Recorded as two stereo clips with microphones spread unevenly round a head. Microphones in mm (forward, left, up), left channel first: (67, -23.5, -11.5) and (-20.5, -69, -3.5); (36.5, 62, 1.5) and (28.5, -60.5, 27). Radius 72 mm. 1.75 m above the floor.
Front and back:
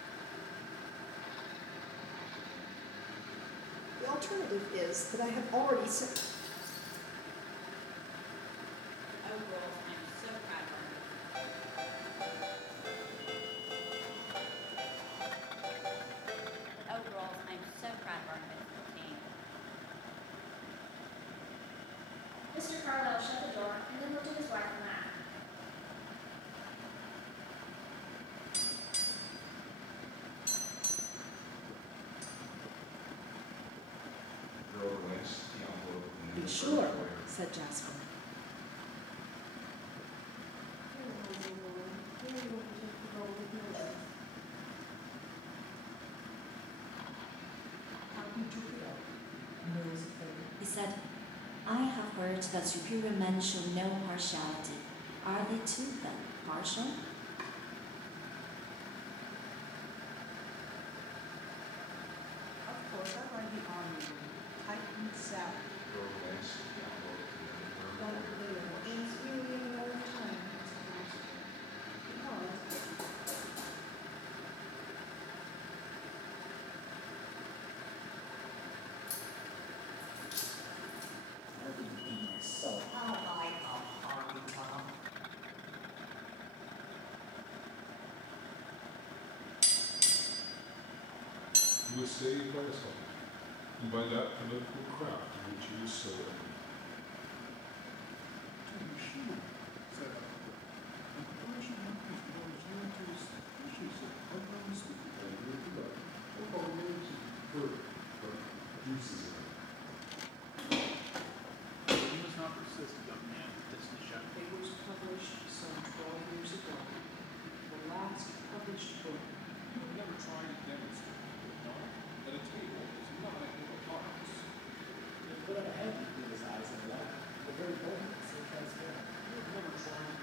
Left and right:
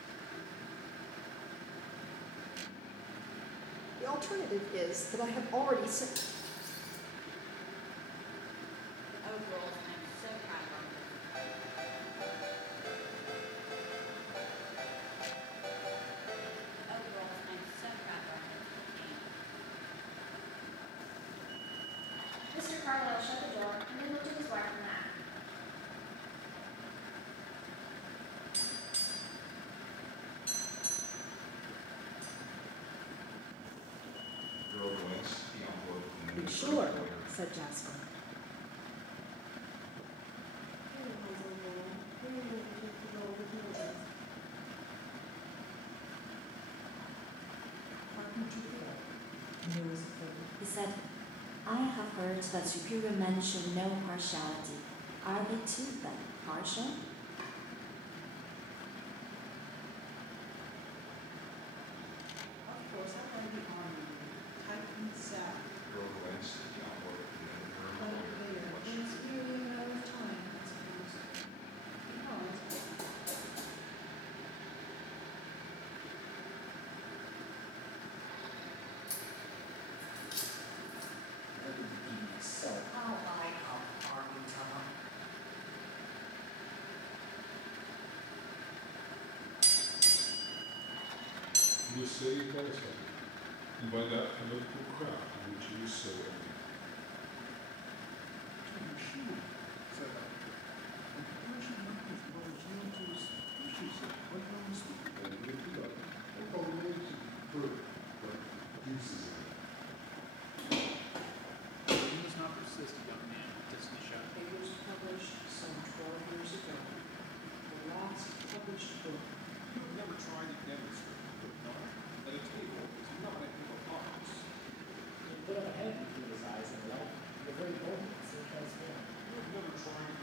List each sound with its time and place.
4.0 s a woman speaking: straight behind, 0.6 m
6.2 s cutlery clinking: 10° left, 1.5 m
9.1 s a woman speaking: 170° right, 0.9 m
11.3 s a ringtone: 125° right, 1.0 m
16.8 s a woman speaking: 75° right, 0.8 m
22.5 s a woman speaking: 170° right, 3.5 m
28.5 s tapping: 175° left, 1.5 m
34.6 s a man speaking: 80° left, 1.4 m
36.3 s a woman speaking: 170° right, 0.6 m
40.9 s a woman speaking: 110° left, 1.8 m
43.7 s a cowbell: 95° left, 1.3 m
48.1 s a woman speaking: 130° left, 2.0 m
50.6 s a woman speaking: 165° right, 0.7 m
57.4 s chopping: 140° right, 0.9 m
62.7 s a woman speaking: 95° right, 1.1 m
65.8 s a man speaking: 75° left, 1.5 m
68.0 s a woman speaking: 120° left, 1.8 m
72.7 s running footsteps: 110° left, 2 m; by 73.8 s 50° left, 2.5 m
79.1 s a crack: 25° left, 1.9 m
81.6 s a man speaking: 105° left, 1.4 m
82.9 s a man speaking: 150° right, 1.9 m
89.6 s tapping: 115° right, 1.2 m
91.9 s a man speaking: 140° right, 2.5 m
98.7 s a man speaking: 45° left, 0.8 m
105.0 s a man speaking: 135° right, 1.9 m
110.6 s a door slam: 140° left, 0.9 m
112.1 s a man speaking: 130° left, 0.6 m
114.3 s a woman speaking: 120° right, 1.0 m
119.7 s a man speaking: 40° left, 0.8 m
125.3 s a man speaking: 160° left, 2 m
129.2 s a man speaking: 140° left, 0.9 m